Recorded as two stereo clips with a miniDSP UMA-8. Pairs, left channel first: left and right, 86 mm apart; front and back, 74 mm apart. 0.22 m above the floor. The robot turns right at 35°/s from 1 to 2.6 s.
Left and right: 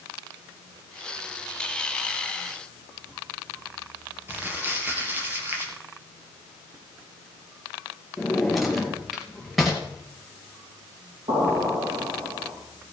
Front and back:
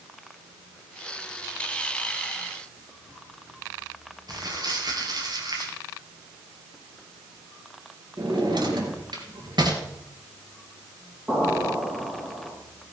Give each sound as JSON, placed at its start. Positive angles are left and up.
{"t": 4.3, "sound": "crumpling", "azimuth_deg": -155, "distance_m": 3.5}
{"t": 8.2, "sound": "a drawer", "azimuth_deg": 180, "distance_m": 2.5}
{"t": 11.3, "sound": "an explosion", "azimuth_deg": -100, "distance_m": 7.0}